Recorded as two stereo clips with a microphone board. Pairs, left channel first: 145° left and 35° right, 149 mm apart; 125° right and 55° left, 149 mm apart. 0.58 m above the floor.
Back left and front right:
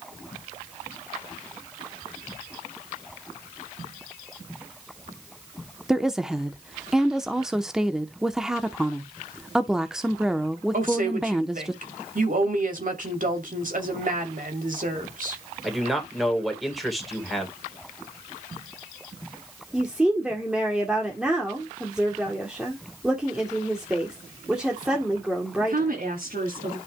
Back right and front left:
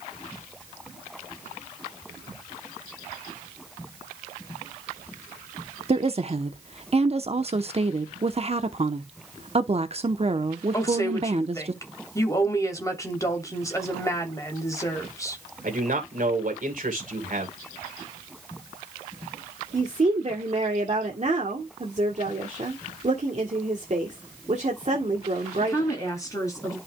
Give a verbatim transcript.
There is a head, and as also stated, with a hat upon it. A black sombrero with a William band is just... You owe me as much indulgence as a madman deserves. I do not know what interest you have. You seem very merry about it now, observed Alyosha, looking into his face, which had suddenly grown brighter. Comet asters of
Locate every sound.
5.9 s a woman speaking: 50° left, 0.7 m
10.7 s a woman speaking: 55° right, 2.5 m
15.6 s a man speaking: 55° left, 2.5 m
19.7 s a woman speaking: 50° left, 1.7 m
25.6 s a woman speaking: 55° right, 7.5 m